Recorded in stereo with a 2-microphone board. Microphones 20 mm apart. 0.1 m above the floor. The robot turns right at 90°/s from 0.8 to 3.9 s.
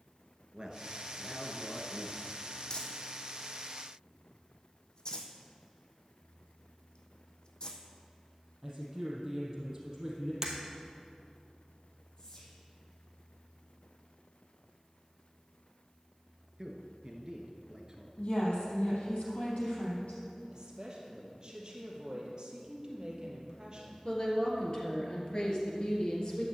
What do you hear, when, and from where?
0.5 s a man speaking: 90° right, 1.2 m; by 2.4 s 55° left, 1.2 m
2.7 s crumpling: 35° left (ahead or behind), 1.2 m
8.6 s a woman speaking: 20° right (ahead or behind), 3 m
10.4 s breaking glass: 20° right (ahead or behind), 1.7 m
12.2 s whispering: 40° left (ahead or behind), 3.5 m
16.6 s a man speaking: 30° right (ahead or behind), 1.3 m
18.2 s a woman speaking: 70° left (ahead or behind), 4 m
20.5 s a woman speaking: 35° right (ahead or behind), 2.5 m
24.1 s a woman speaking: 40° left (ahead or behind), 2.5 m